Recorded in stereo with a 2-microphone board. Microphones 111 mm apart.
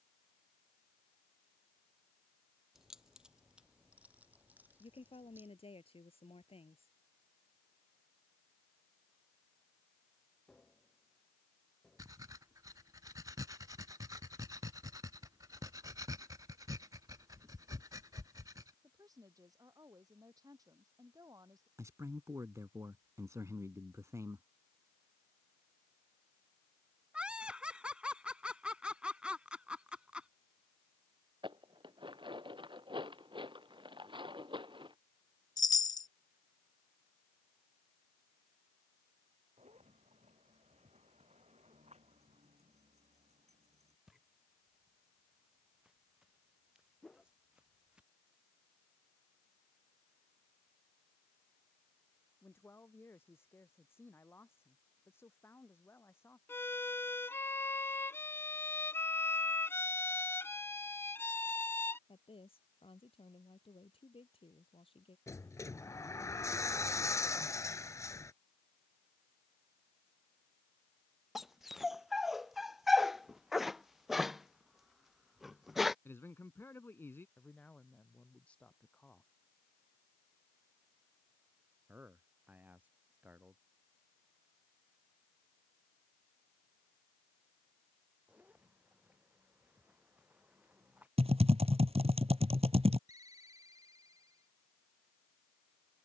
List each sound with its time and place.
2.8 s keys jangling: 5° right (ahead or behind); by 5.5 s 20° right (ahead or behind)
4.8 s a woman speaking: 60° left (ahead or behind)
10.5 s tapping: 5° left (ahead or behind)
12.0 s breathing: 35° right (ahead or behind)
18.8 s a woman speaking: 35° right (ahead or behind)
21.8 s a man speaking: 30° right (ahead or behind)
27.1 s laughter: 10° right (ahead or behind)
31.4 s dishes clattering: 50° right (ahead or behind)
35.6 s a chime: 40° left (ahead or behind)
39.6 s a zipper: 80° right
44.1 s footsteps: 5° right (ahead or behind); by 48.0 s 10° right (ahead or behind)
47.0 s a whoosh: 5° left (ahead or behind)
52.4 s a man speaking: 20° left (ahead or behind)
56.5 s a violin: 20° left (ahead or behind)
62.1 s a woman speaking: 55° left (ahead or behind)
65.3 s a sliding door: 30° left (ahead or behind)
71.3 s a dog barking: 5° right (ahead or behind)
76.0 s a man speaking: 20° left (ahead or behind)
77.4 s a man speaking: 10° left (ahead or behind)
81.9 s a man speaking: 15° right (ahead or behind)
88.3 s a zipper: 15° right (ahead or behind)
91.2 s typing on a keyboard: 70° right (ahead or behind)
93.1 s a ringtone: 30° right (ahead or behind)